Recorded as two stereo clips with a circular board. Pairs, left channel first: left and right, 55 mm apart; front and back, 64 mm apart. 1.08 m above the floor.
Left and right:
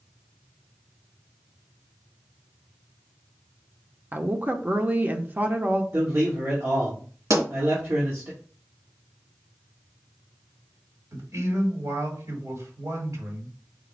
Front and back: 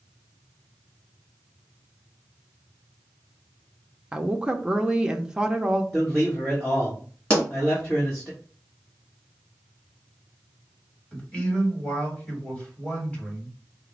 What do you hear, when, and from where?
4.1 s a woman speaking: 115° right, 0.7 m
5.9 s a man speaking: 80° right, 1.6 m
7.3 s a pop: 75° right, 2.5 m
11.1 s a man speaking: 75° right, 2.5 m